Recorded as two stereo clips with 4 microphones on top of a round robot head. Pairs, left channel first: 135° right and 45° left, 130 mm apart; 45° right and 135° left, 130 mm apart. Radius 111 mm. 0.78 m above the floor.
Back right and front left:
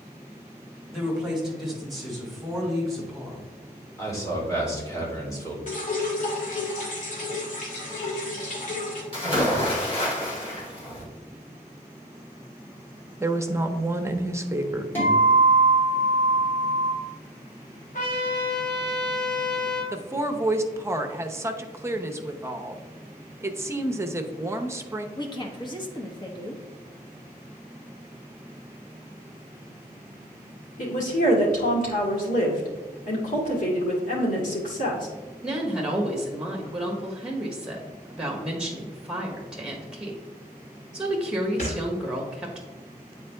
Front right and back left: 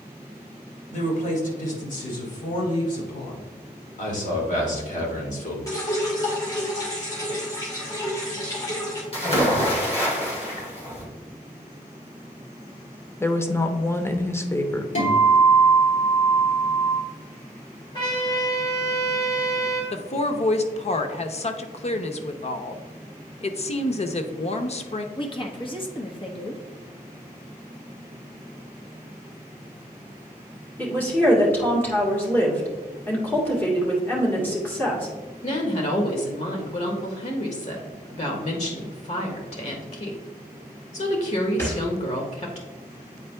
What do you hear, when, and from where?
0.9 s a woman speaking: 40° right, 2.0 m; by 3.4 s 45° right, 4 m
4.0 s a man speaking: 70° right, 2.5 m
5.7 s dripping: 110° right, 1.9 m
9.1 s a splash: 90° right, 2.5 m
13.2 s a woman speaking: 5° left, 0.9 m
14.9 s a guitar: 60° right, 3 m
17.9 s a trumpet: 105° right, 2.5 m
19.9 s a woman speaking: 20° right, 0.8 m
25.2 s a woman speaking: 85° right, 1.4 m
30.8 s a woman speaking: 120° right, 2 m
35.4 s a woman speaking: 35° right, 1.4 m
41.6 s a thud: 110° right, 0.7 m